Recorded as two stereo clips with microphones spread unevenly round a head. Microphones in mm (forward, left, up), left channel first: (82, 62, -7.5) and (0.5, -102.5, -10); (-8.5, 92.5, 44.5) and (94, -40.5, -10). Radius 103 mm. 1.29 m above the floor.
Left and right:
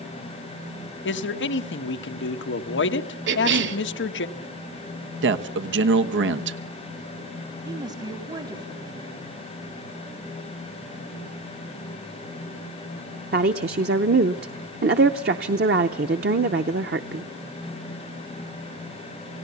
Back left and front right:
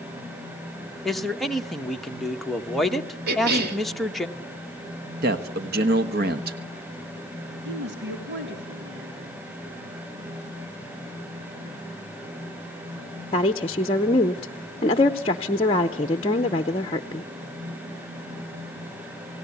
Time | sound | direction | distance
1.1 | a man speaking | 40° left | 1.3 m
3.3 | a cough | 95° right | 2.5 m
5.2 | a man speaking | 95° right | 1.3 m
7.7 | a woman speaking | 50° right | 3 m
13.3 | a woman speaking | 165° right | 0.7 m